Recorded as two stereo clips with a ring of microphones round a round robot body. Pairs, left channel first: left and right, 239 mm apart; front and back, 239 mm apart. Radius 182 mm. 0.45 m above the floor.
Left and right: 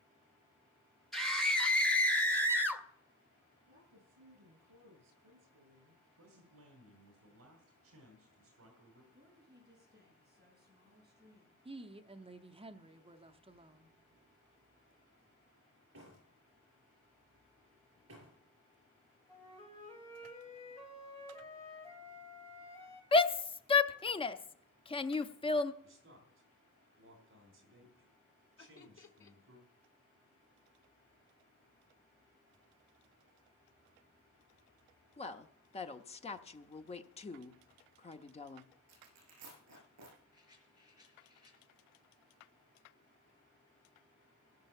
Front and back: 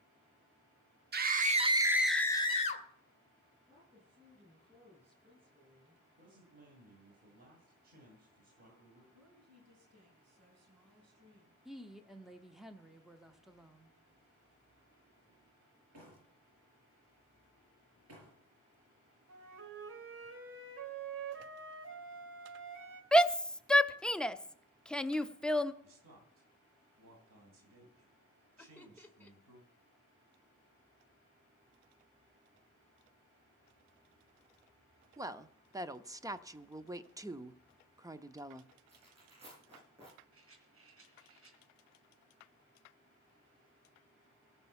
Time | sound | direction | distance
1.1 | a scream | straight behind | 1.2 m
3.7 | a woman speaking | 110° right | 6.5 m
6.2 | a man speaking | 120° right | 2.5 m
9.1 | a woman speaking | 165° right | 5 m
11.7 | a woman speaking | 90° right | 0.7 m
15.9 | a door slam | 140° right | 6 m
19.3 | a flute | 165° left | 2 m
23.1 | a shout | 80° left | 0.7 m
25.8 | a man speaking | 145° right | 3.5 m
28.6 | laughter | 80° left | 1.5 m
35.2 | a woman speaking | 115° left | 0.8 m
38.9 | tearing paper | 110° right | 7 m
40.3 | a rattle | 155° left | 3 m